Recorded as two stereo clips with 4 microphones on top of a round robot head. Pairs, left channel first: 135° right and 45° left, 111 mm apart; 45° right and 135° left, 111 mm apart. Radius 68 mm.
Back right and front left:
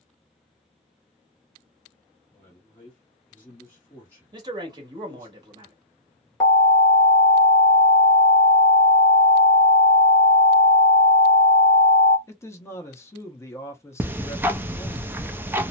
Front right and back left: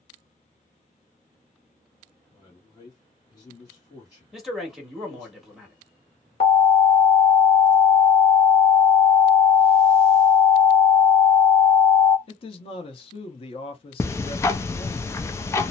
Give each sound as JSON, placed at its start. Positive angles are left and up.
{"t": 2.3, "sound": "a man speaking", "azimuth_deg": -75, "distance_m": 1.4}
{"t": 4.3, "sound": "a man speaking", "azimuth_deg": 45, "distance_m": 1.3}
{"t": 6.4, "sound": "an alarm", "azimuth_deg": -75, "distance_m": 1.5}
{"t": 12.3, "sound": "a man speaking", "azimuth_deg": -70, "distance_m": 0.9}
{"t": 14.0, "sound": "ticking", "azimuth_deg": -5, "distance_m": 0.6}